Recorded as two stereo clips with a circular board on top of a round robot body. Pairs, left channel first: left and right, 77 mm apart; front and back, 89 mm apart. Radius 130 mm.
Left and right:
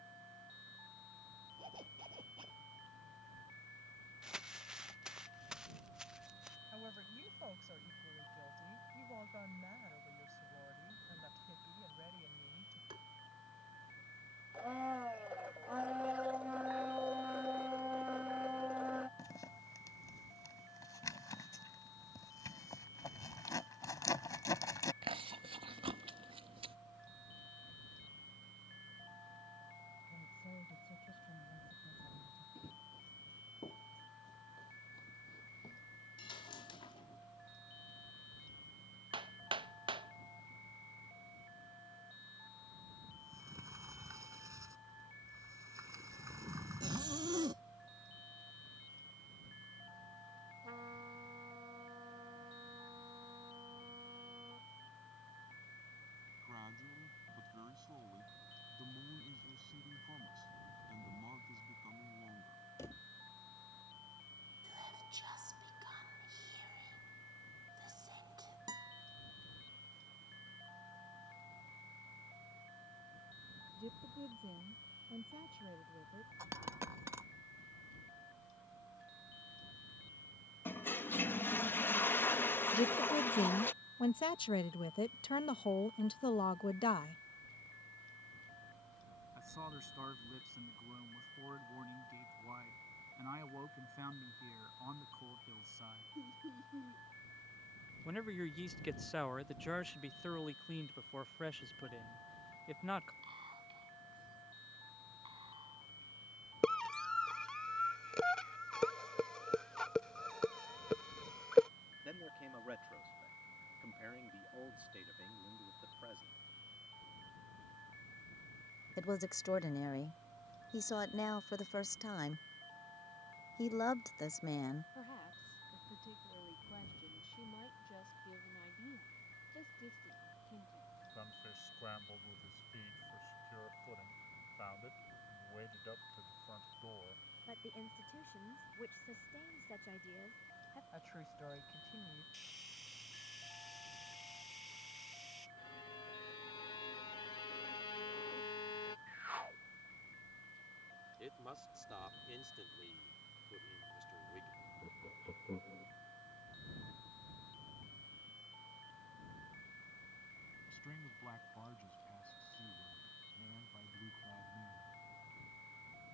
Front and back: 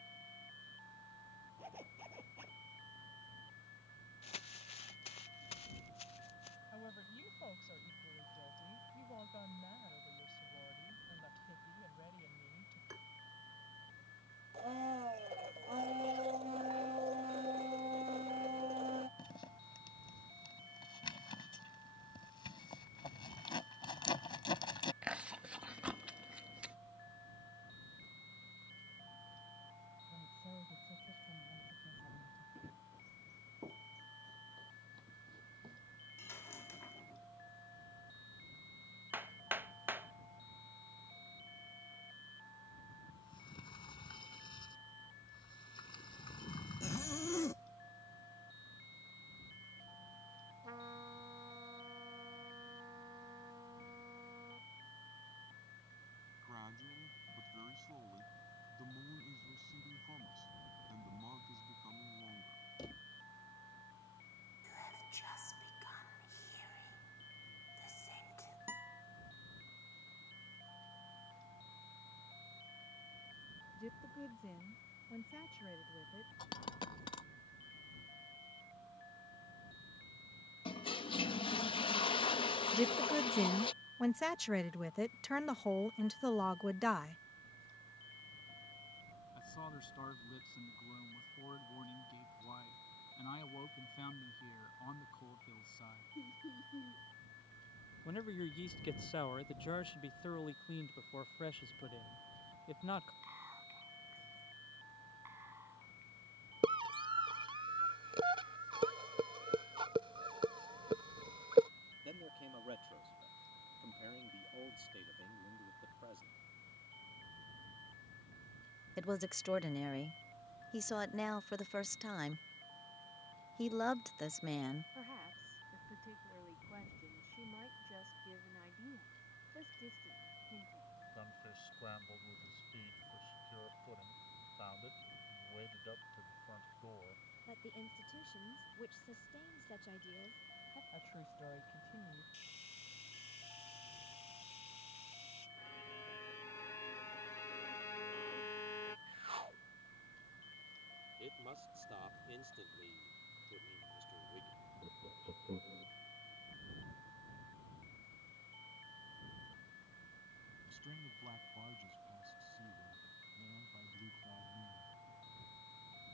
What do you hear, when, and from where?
1.6 s a zipper: 110° right
4.2 s crumpling: 10° right
6.7 s a woman speaking: 35° right
12.9 s tapping: 125° right
14.5 s a blender: 165° right
19.2 s a zipper: 40° left
25.0 s chewing: 100° right
30.1 s a woman speaking: 75° left
32.5 s running footsteps: 110° left; by 35.8 s 140° left
36.2 s a dropped coin: 65° left
39.1 s hammering: 110° right
43.1 s a sliding door: 40° right
46.8 s a zipper: 60° right
50.6 s a trumpet: 130° right
56.4 s a man speaking: 130° right
62.8 s a drawer: 40° left
64.6 s whispering: 60° right
68.7 s a guitar: 115° right
73.8 s a woman speaking: 80° right
76.4 s a dropped coin: 40° right
80.7 s a toilet flushing: 25° left
82.7 s a woman speaking: 90° left
89.3 s a man speaking: 40° right
96.2 s laughter: 45° right
98.0 s a man speaking: straight ahead
103.2 s whispering: 115° right
106.6 s a scream: 170° left
112.0 s a man speaking: 165° right
119.0 s a woman speaking: 85° left
124.9 s a woman speaking: 115° left
131.2 s a man speaking: 35° left
137.5 s a woman speaking: 25° left
140.9 s a woman speaking: straight ahead
142.3 s frying: straight ahead
145.6 s a violin: 60° left
149.1 s a whoosh: 160° right
151.2 s a man speaking: 175° right
154.8 s laughter: 170° left
160.7 s a man speaking: 165° left